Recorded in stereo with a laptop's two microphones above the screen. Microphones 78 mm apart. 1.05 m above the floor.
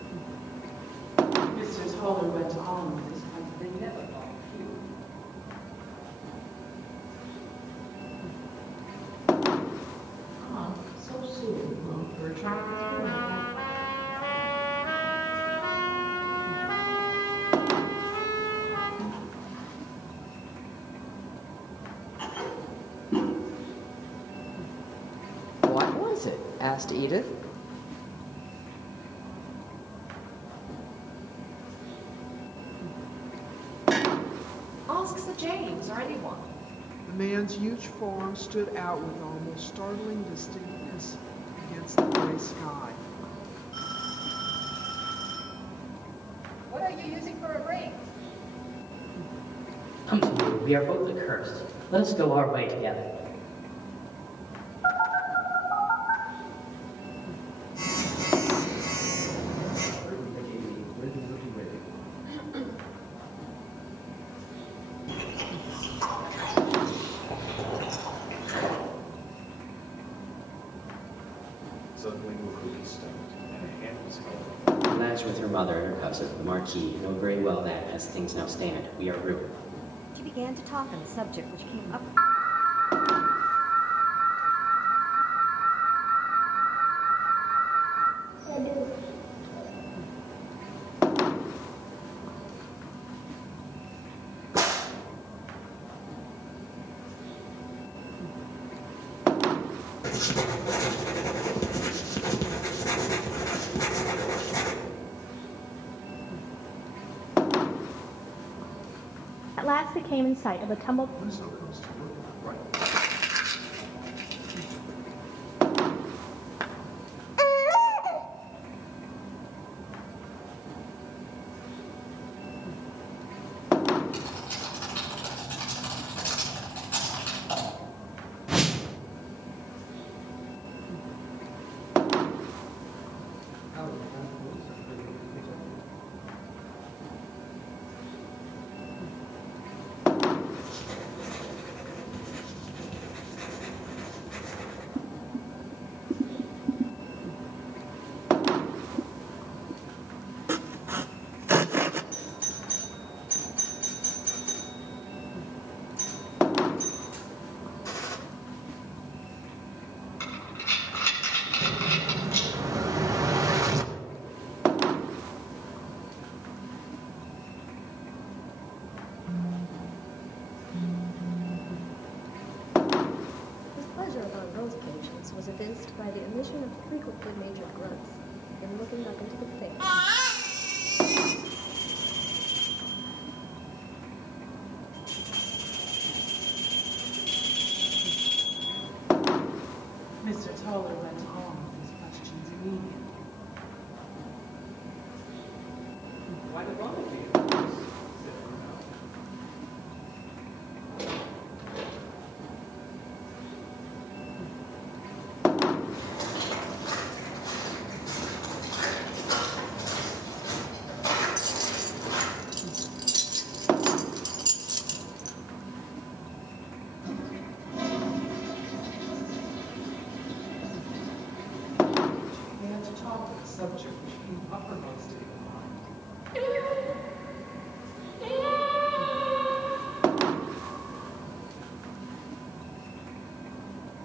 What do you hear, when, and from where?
1.5 s a woman speaking: centre (ahead or behind), 8.5 m; by 3.4 s 5° right (ahead or behind), 8.5 m
3.5 s a man speaking: 30° right (ahead or behind), 8 m
10.4 s a woman speaking: 15° right (ahead or behind), 7 m
12.4 s a trumpet: 85° left, 3 m
19.0 s a toilet flushing: 25° left (ahead or behind), 3 m
25.7 s a woman speaking: 60° left (ahead or behind), 0.8 m
30.7 s knocking: centre (ahead or behind), 1.2 m
34.9 s a woman speaking: 30° right (ahead or behind), 1.8 m
37.1 s a woman speaking: 15° left (ahead or behind), 1.1 m
43.7 s a phone ringing: 85° left, 3.5 m
46.7 s a woman speaking: 25° right (ahead or behind), 2.5 m
50.1 s a man speaking: 80° left, 2.5 m
54.8 s a phone buzzing: 75° left (ahead or behind), 5 m
60.0 s a man speaking: 85° left, 3.5 m
62.2 s throat clearing: 50° right (ahead or behind), 1.8 m
65.1 s chewing: 60° left (ahead or behind), 4 m
72.0 s a man speaking: 25° left (ahead or behind), 3 m
74.8 s a man speaking: 90° right, 1.8 m
80.2 s a woman speaking: 25° right (ahead or behind), 0.5 m
82.2 s an alarm: 10° left (ahead or behind), 1.7 m
88.2 s a child speaking: 90° left, 4.5 m
94.5 s a crack: 45° right (ahead or behind), 1.3 m
100.0 s writing: 50° left (ahead or behind), 1.5 m
109.6 s a woman speaking: 35° left (ahead or behind), 0.6 m
111.2 s a man speaking: 85° left, 4.5 m
112.7 s crumpling: 50° right (ahead or behind), 1.1 m
117.4 s a baby crying: 50° left (ahead or behind), 0.5 m
124.1 s typing on a keyboard: 25° left (ahead or behind), 5.5 m
128.5 s a whoosh: 5° right (ahead or behind), 0.6 m
133.7 s a man speaking: 35° left (ahead or behind), 6 m
140.6 s writing: 10° left (ahead or behind), 2.5 m
144.9 s boiling: 60° right (ahead or behind), 0.6 m
150.5 s sawing: 30° right (ahead or behind), 0.5 m
152.1 s a doorbell: 30° right (ahead or behind), 2.5 m
157.8 s a gunshot: 45° left (ahead or behind), 1.2 m
160.2 s breathing: 35° left (ahead or behind), 3 m
161.6 s an explosion: 50° right (ahead or behind), 0.8 m
169.3 s a phone buzzing: 5° left (ahead or behind), 2.5 m
173.8 s a woman speaking: 50° left (ahead or behind), 1.1 m
179.8 s a baby crying: 65° right (ahead or behind), 1.4 m
181.4 s a bell: 65° left (ahead or behind), 4 m
187.3 s a bell: 10° left (ahead or behind), 0.9 m
190.2 s a woman speaking: 40° left (ahead or behind), 1.9 m
196.5 s a man speaking: 60° left (ahead or behind), 3 m
200.9 s a rattle: 20° right (ahead or behind), 4.5 m
205.9 s footsteps: 75° left (ahead or behind), 7.5 m; by 212.3 s 45° left (ahead or behind), 8.5 m
211.4 s keys jangling: 65° right (ahead or behind), 0.8 m
217.0 s a toilet flushing: 30° right (ahead or behind), 2 m
222.3 s a woman speaking: 10° left (ahead or behind), 6 m
226.3 s singing: centre (ahead or behind), 4.5 m